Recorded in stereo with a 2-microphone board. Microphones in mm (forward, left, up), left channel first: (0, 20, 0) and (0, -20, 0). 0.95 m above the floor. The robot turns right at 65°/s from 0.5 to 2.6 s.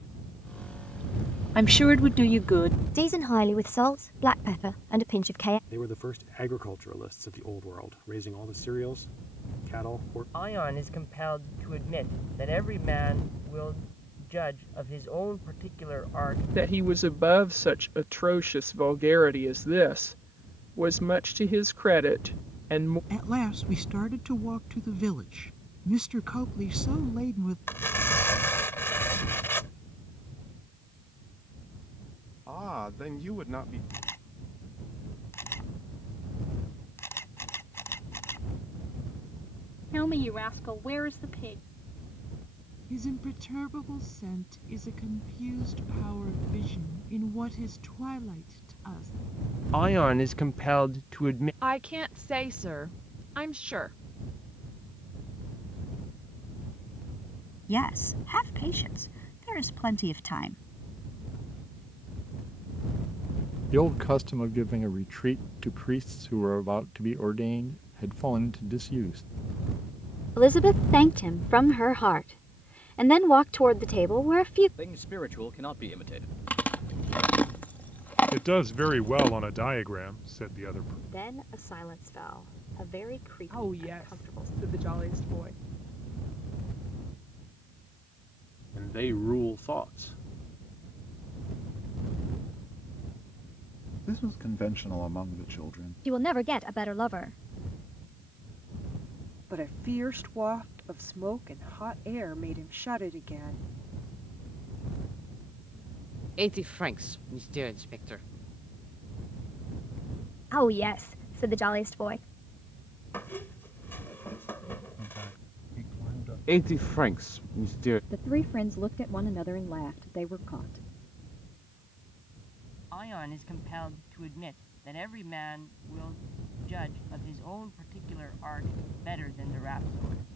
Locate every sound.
1.6 s a woman speaking: 5° left; by 2.9 s 70° left
3.0 s a woman speaking: 70° left (ahead or behind)
5.7 s a man speaking: 75° left (ahead or behind)
10.3 s a man speaking: 65° left (ahead or behind)
16.6 s a woman speaking: 65° right (ahead or behind)
23.1 s a man speaking: 15° right (ahead or behind)
27.7 s tearing paper: 70° left (ahead or behind)
32.5 s a man speaking: 10° right (ahead or behind)
33.9 s a camera shutter: 90° left
39.9 s a woman speaking: 55° left (ahead or behind)
42.9 s a woman speaking: 5° left (ahead or behind)
49.7 s a man speaking: 20° left (ahead or behind)
51.6 s a woman speaking: 25° right (ahead or behind)
57.7 s a woman speaking: 60° left (ahead or behind)
63.7 s a man speaking: 10° left (ahead or behind)
70.4 s a woman speaking: 40° left (ahead or behind)
74.8 s a man speaking: 50° left (ahead or behind)
76.5 s chewing: 45° left (ahead or behind)
78.3 s a man speaking: 15° left (ahead or behind)
81.1 s a woman speaking: 70° left (ahead or behind)
83.5 s a woman speaking: 30° right (ahead or behind)
88.8 s a man speaking: 65° left (ahead or behind)
94.1 s a man speaking: 70° left (ahead or behind)
96.0 s a woman speaking: 25° left (ahead or behind)
99.5 s a woman speaking: 65° right (ahead or behind)
106.4 s a man speaking: 30° right (ahead or behind)
110.5 s a woman speaking: 60° left (ahead or behind)
113.1 s a squeak: 60° left (ahead or behind)
115.0 s a man speaking: 20° left (ahead or behind)
116.5 s a man speaking: 70° left (ahead or behind)
118.1 s a woman speaking: 75° left (ahead or behind)
122.9 s a man speaking: 30° left (ahead or behind)